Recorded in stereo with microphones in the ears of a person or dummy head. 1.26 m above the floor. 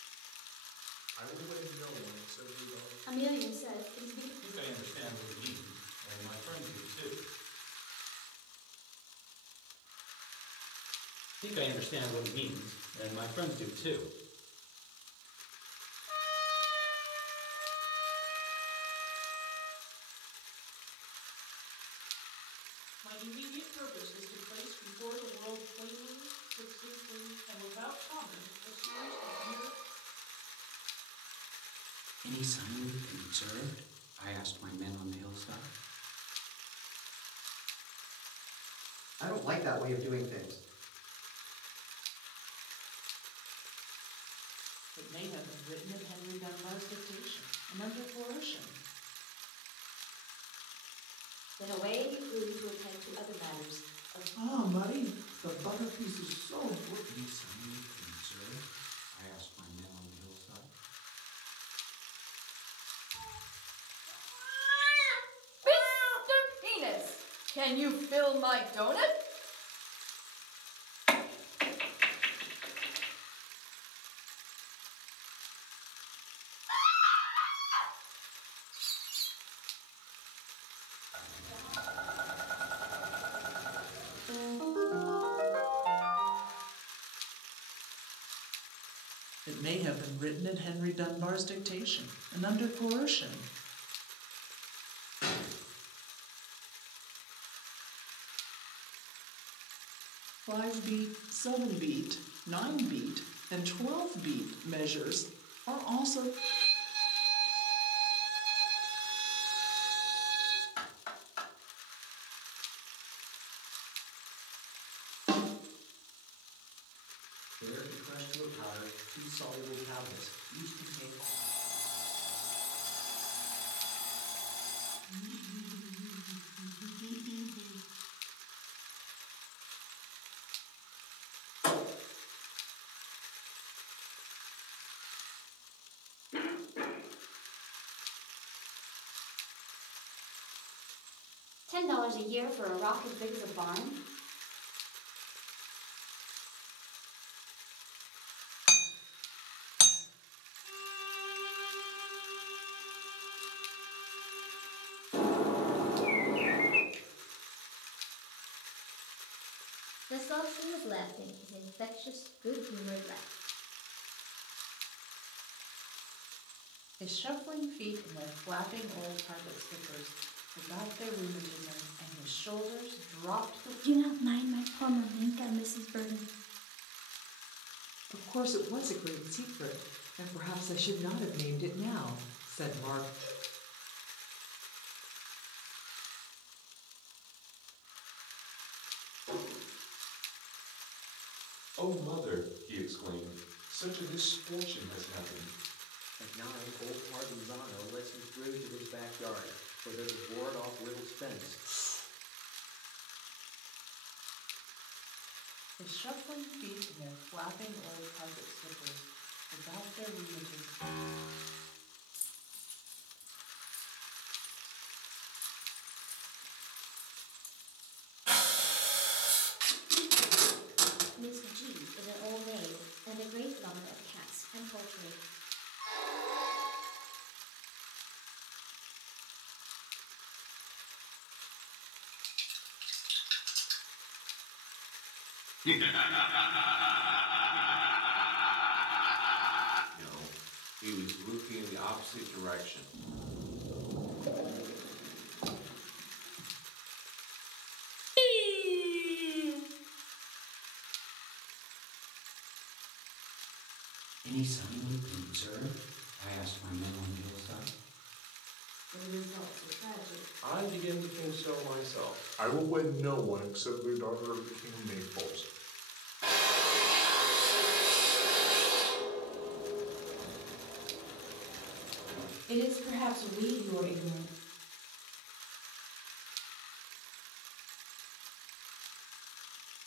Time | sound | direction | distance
1.2 | a man speaking | 75° right (ahead or behind) | 1.6 m
3.1 | a woman speaking | 60° left (ahead or behind) | 0.9 m
4.4 | a man speaking | 55° right (ahead or behind) | 2.0 m
11.4 | a man speaking | 40° left (ahead or behind) | 0.9 m
16.1 | a trumpet | 50° left (ahead or behind) | 1.1 m
23.0 | a woman speaking | 30° right (ahead or behind) | 1.5 m
28.8 | a squeak | 10° left (ahead or behind) | 1.5 m
32.2 | a man speaking | 60° right (ahead or behind) | 0.5 m
39.2 | a man speaking | 45° right (ahead or behind) | 1.3 m
45.0 | a woman speaking | 15° left (ahead or behind) | 0.8 m
51.6 | a woman speaking | 60° left (ahead or behind) | 1.2 m
54.4 | a woman speaking | 70° right (ahead or behind) | 1.9 m
57.1 | a man speaking | 65° right (ahead or behind) | 1.1 m
63.1 | a cat meowing | 70° right (ahead or behind) | 2 m
65.7 | a shout | 20° right (ahead or behind) | 0.9 m
71.1 | a crack | centre (ahead or behind) | 0.7 m
76.7 | a scream | 35° left (ahead or behind) | 0.9 m
78.7 | a bird | 75° right (ahead or behind) | 0.9 m
81.1 | tapping | 65° right (ahead or behind) | 1.7 m
84.3 | a ringtone | 30° right (ahead or behind) | 0.6 m
89.5 | a woman speaking | 50° right (ahead or behind) | 0.5 m
95.2 | a gunshot | 45° left (ahead or behind) | 1.0 m
100.5 | a woman speaking | 45° right (ahead or behind) | 0.5 m
106.4 | a violin | 55° right (ahead or behind) | 0.7 m
110.8 | knocking | 45° left (ahead or behind) | 1.7 m
115.3 | a snare drum | 20° right (ahead or behind) | 0.8 m
117.6 | a man speaking | 75° right (ahead or behind) | 1.9 m
121.2 | an alarm clock | 45° left (ahead or behind) | 0.9 m
125.1 | laughter | centre (ahead or behind) | 0.6 m
131.6 | a thud | 35° left (ahead or behind) | 1.7 m
136.3 | a cough | 50° left (ahead or behind) | 0.9 m
141.7 | a woman speaking | 40° right (ahead or behind) | 1.2 m
148.7 | hammering | 50° left (ahead or behind) | 1.0 m
150.6 | a violin | 60° left (ahead or behind) | 0.7 m
155.1 | a bird | 30° left (ahead or behind) | 0.9 m
156.9 | a finger snap | 75° right (ahead or behind) | 1.2 m
160.1 | a woman speaking | 60° left (ahead or behind) | 0.7 m
167.0 | a woman speaking | 10° right (ahead or behind) | 0.7 m
173.8 | a woman speaking | 60° right (ahead or behind) | 0.5 m
178.1 | a woman speaking | 45° left (ahead or behind) | 0.5 m
183.2 | a cowbell | 75° right (ahead or behind) | 1.7 m
189.3 | dishes clattering | 60° right (ahead or behind) | 1.9 m
191.8 | a man speaking | 65° right (ahead or behind) | 1.8 m
196.2 | a man speaking | 10° left (ahead or behind) | 0.8 m
201.7 | breathing | 30° left (ahead or behind) | 1.2 m
205.8 | a woman speaking | 5° left (ahead or behind) | 0.7 m
210.8 | a piano | 30° left (ahead or behind) | 1.7 m
212.1 | keys jangling | 55° left (ahead or behind) | 1.4 m
218.3 | breathing | 40° right (ahead or behind) | 0.8 m
219.6 | tape being pulled | 75° right (ahead or behind) | 0.6 m
221.2 | a woman speaking | 35° right (ahead or behind) | 0.5 m
225.8 | a squeak | 70° right (ahead or behind) | 0.6 m
232.1 | a crack | 65° right (ahead or behind) | 1.9 m
235.7 | laughter | 30° left (ahead or behind) | 0.5 m
239.9 | a man speaking | 50° right (ahead or behind) | 1.3 m
242.9 | a splash | 70° right (ahead or behind) | 0.7 m
248.2 | singing | 10° left (ahead or behind) | 0.6 m
254.2 | a man speaking | 65° right (ahead or behind) | 1.7 m
258.9 | a woman speaking | 65° right (ahead or behind) | 1.1 m
260.4 | a woman speaking | 65° right (ahead or behind) | 1.1 m
262.4 | a man speaking | 15° right (ahead or behind) | 0.7 m
266.2 | a drill | 25° right (ahead or behind) | 1.0 m
272.5 | a woman speaking | 55° right (ahead or behind) | 2 m